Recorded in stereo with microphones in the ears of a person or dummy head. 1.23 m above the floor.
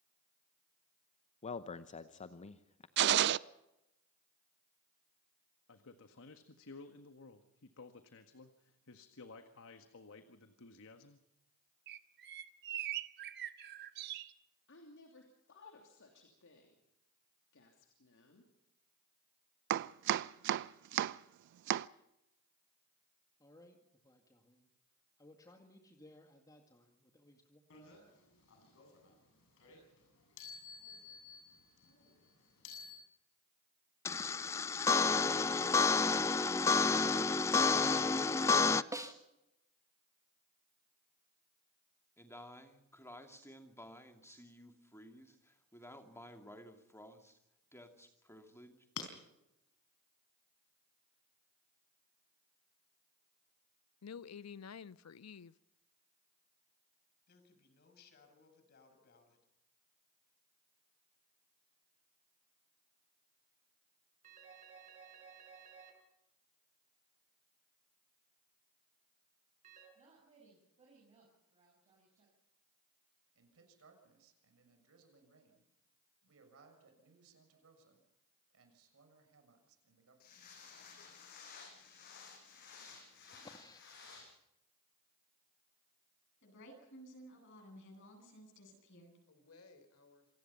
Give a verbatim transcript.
Well, Byrne said suddenly. I've got the finest material in the world, he told the Chancellor, his steel-like eyes alight with enthusiasm. I never thought of such a thing, gasped Nan. All right, replied Calhoun. I will try to meet you there at that time with at least one. I'll go for it. Ready? And I, could I stand by and see you freeze, without my right of frost, death's privilege? No eighty-nine for Eve. There could be no shadow of a doubt about it. Not ready, but enough, growled Johnny Chuck. In pitch darkness and in a drizzling rain, we arrived at New Santa Rosa and swung our hammocks in the government. The bright crimson of autumn had long since disappeared. Away, our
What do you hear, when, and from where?
1.4 s a man speaking: 40° left (ahead or behind), 0.8 m
3.0 s a gunshot: 55° right (ahead or behind), 0.5 m
5.7 s a man speaking: 75° left (ahead or behind), 1.5 m
11.9 s a bird: 60° right (ahead or behind), 1.4 m
14.7 s a woman speaking: 70° left (ahead or behind), 3 m
19.7 s chopping: 65° right (ahead or behind), 0.5 m
23.4 s a man speaking: 15° left (ahead or behind), 2.0 m
27.7 s a bicycle bell: 75° left (ahead or behind), 7.5 m
34.0 s a chime: 15° left (ahead or behind), 0.5 m
38.9 s a snare drum: 15° right (ahead or behind), 1.5 m
42.2 s a man speaking: 15° left (ahead or behind), 2.5 m
49.0 s breaking glass: 80° left, 4 m
54.0 s a woman speaking: 85° left, 0.6 m
57.3 s a man speaking: 55° left (ahead or behind), 6.5 m
64.2 s a phone ringing: 45° right (ahead or behind), 8 m
70.0 s a woman speaking: 35° right (ahead or behind), 6.5 m
73.3 s a man speaking: 80° right, 7 m
80.2 s footsteps: 50° left (ahead or behind), 3.5 m; by 84.3 s 65° left (ahead or behind), 5 m
83.3 s a drawer: 20° left (ahead or behind), 1.2 m
86.4 s a woman speaking: 65° left (ahead or behind), 9.5 m
89.3 s a woman speaking: 80° left, 4.5 m